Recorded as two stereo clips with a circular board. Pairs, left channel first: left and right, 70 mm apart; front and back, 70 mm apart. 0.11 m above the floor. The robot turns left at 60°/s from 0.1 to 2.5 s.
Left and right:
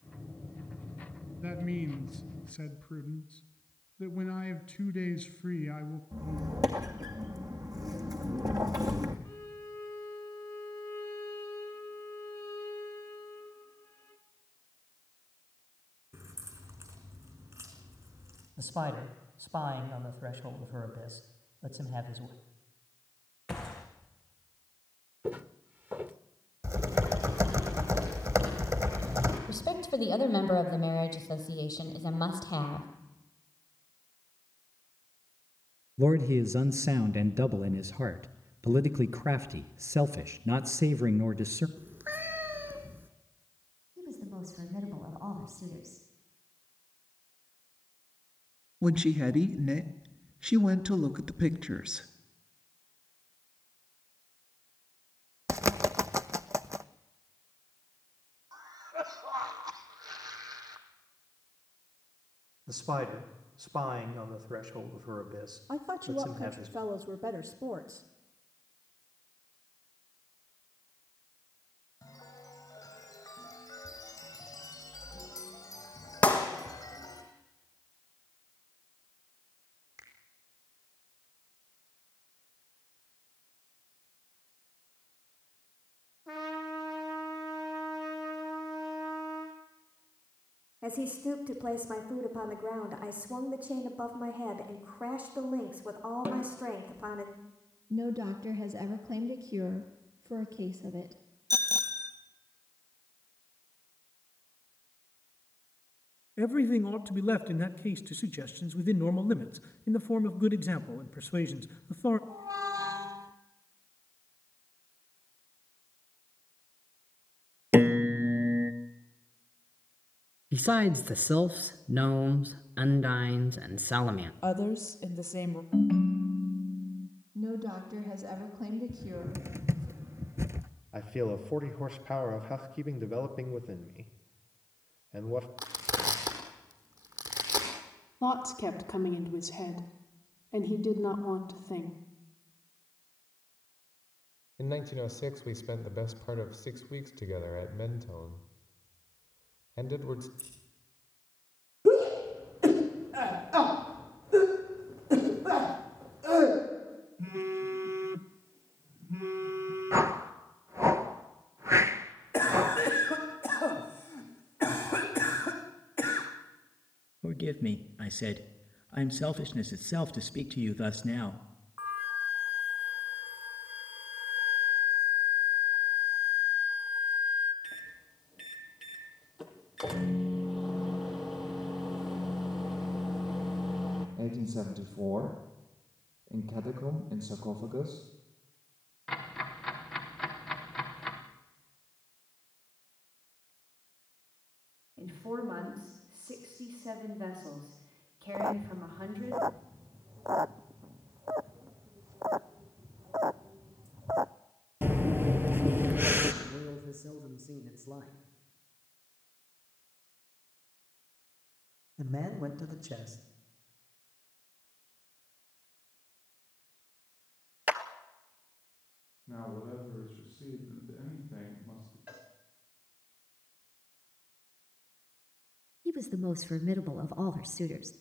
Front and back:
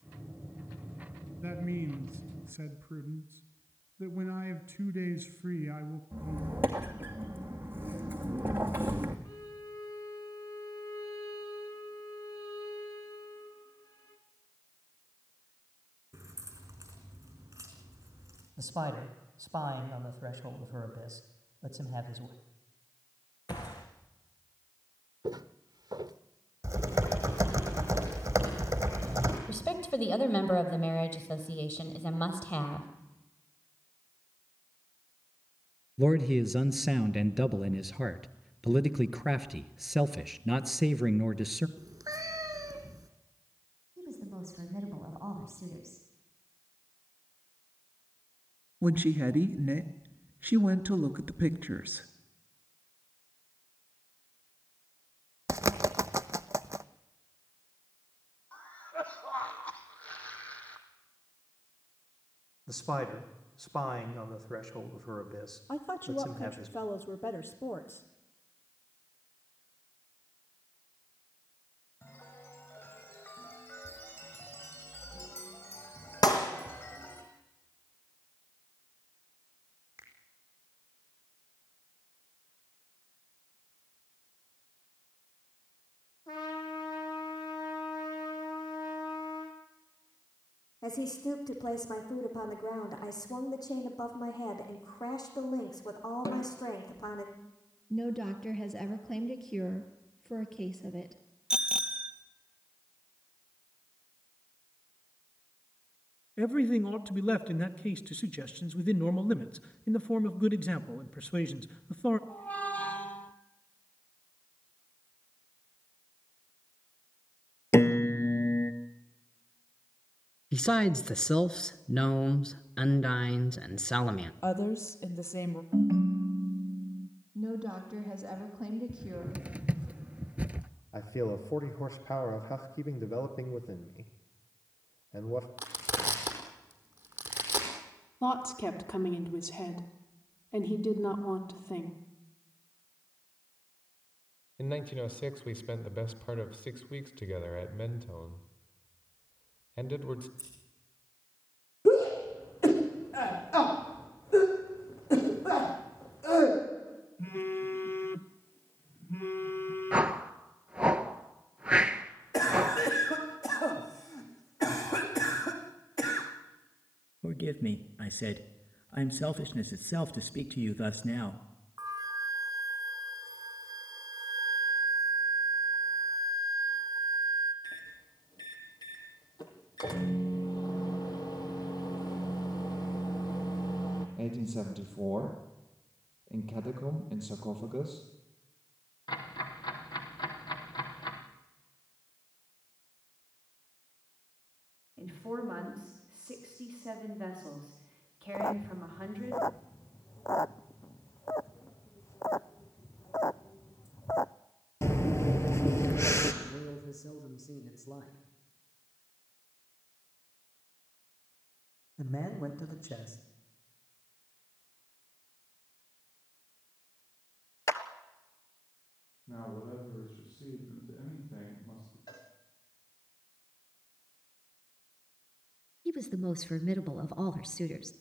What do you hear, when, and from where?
1.4 s a man speaking: 140° right, 1.7 m; by 6.0 s 155° left, 1.7 m
6.1 s a squeak: 120° right, 2.5 m
9.2 s a violin: 35° left, 3.5 m
16.1 s keys jangling: 135° right, 5.5 m
18.6 s a man speaking: 140° right, 3.5 m
23.5 s a gunshot: 10° left, 4 m
25.2 s footsteps: 155° right, 1.5 m
26.6 s typing on a keyboard: 135° right, 4 m
29.5 s a woman speaking: 60° left, 4 m
36.0 s a man speaking: 95° right, 1.5 m
41.8 s a cat meowing: 145° right, 3 m
44.0 s a woman speaking: 130° right, 5 m
48.8 s a woman speaking: 155° right, 1.3 m
55.5 s a bird: 135° right, 0.8 m
58.5 s a cough: 70° right, 4 m
62.7 s a man speaking: 85° right, 4 m
65.7 s a woman speaking: 55° right, 3 m
72.0 s a chime: 55° left, 5.5 m
76.2 s a clap: 20° left, 5 m
80.0 s a finger snap: 120° right, 5 m
86.3 s a trumpet: straight ahead, 6.5 m
90.8 s a woman speaking: 20° right, 6.5 m
96.2 s a snare drum: 25° right, 3.5 m
97.9 s a woman speaking: 80° right, 2 m
101.5 s a bicycle bell: 100° right, 2 m
106.4 s a man speaking: 60° left, 1.4 m
112.3 s a squeak: 65° right, 1.5 m
117.7 s a piano: 40° right, 1.4 m
120.5 s a man speaking: 65° right, 1.2 m
124.4 s a woman speaking: 45° left, 2.5 m
125.7 s a ringtone: 170° left, 1.5 m
127.3 s a woman speaking: 105° right, 6 m
128.9 s a cupboard door: 115° right, 0.8 m
130.9 s a man speaking: 10° right, 3 m
135.6 s crushing: 120° right, 5 m
138.2 s a woman speaking: 50° left, 3.5 m
144.6 s a man speaking: 65° left, 2.5 m
150.4 s scissors: 50° right, 10 m
151.8 s a shout: 50° right, 9.5 m
157.2 s a phone buzzing: 50° right, 1.0 m
159.9 s a whoosh: 110° right, 1.2 m
162.3 s a cough: 35° left, 7 m
167.2 s a man speaking: 35° left, 1.5 m
171.8 s a flute: 150° right, 1.7 m
177.6 s a microwave: 5° right, 4 m
184.2 s a man speaking: 95° right, 3 m
189.1 s ticking: 5° left, 4 m
195.0 s a woman speaking: 105° right, 10 m
198.3 s a squeak: 45° right, 0.6 m
204.8 s breathing: 35° right, 2 m
206.4 s a man speaking: 35° right, 7 m
212.0 s a man speaking: 55° right, 6 m
217.7 s a clap: 30° right, 1.5 m
219.3 s a man speaking: 15° left, 10 m
222.1 s a cowbell: 20° right, 6.5 m
225.8 s a woman speaking: 75° right, 1.8 m